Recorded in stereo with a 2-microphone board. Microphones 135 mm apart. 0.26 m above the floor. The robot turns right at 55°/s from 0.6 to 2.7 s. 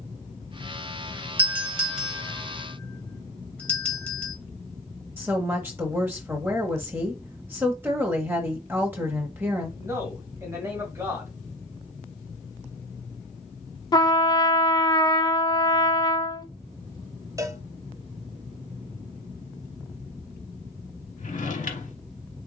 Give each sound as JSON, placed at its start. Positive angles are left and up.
{"t": 1.4, "sound": "a doorbell", "side_deg": -15, "distance_m": 2.0}
{"t": 5.2, "sound": "a woman speaking", "side_deg": -15, "distance_m": 0.9}
{"t": 9.8, "sound": "a man speaking", "side_deg": -20, "distance_m": 1.6}
{"t": 13.9, "sound": "a trumpet", "side_deg": 30, "distance_m": 0.5}
{"t": 17.4, "sound": "a cowbell", "side_deg": -25, "distance_m": 0.5}
{"t": 21.2, "sound": "a drawer", "side_deg": 70, "distance_m": 1.3}